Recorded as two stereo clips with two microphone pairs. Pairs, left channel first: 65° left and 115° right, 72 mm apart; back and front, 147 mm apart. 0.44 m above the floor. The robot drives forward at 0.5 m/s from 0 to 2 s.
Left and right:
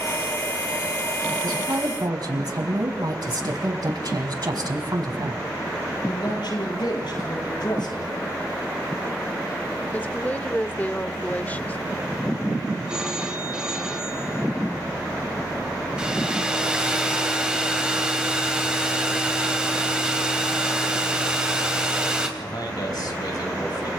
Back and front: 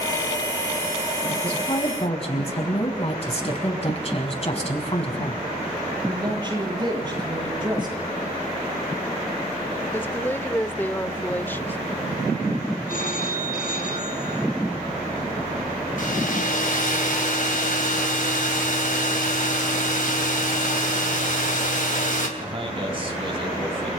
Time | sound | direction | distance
1.4 | a woman speaking | 130° right | 4 m
6.1 | a man speaking | 60° left | 10 m
9.9 | a woman speaking | 115° left | 1.0 m
12.9 | a phone ringing | 165° left | 3 m
16.0 | a hair dryer | 170° left | 3 m
22.4 | a man speaking | 50° left | 3.5 m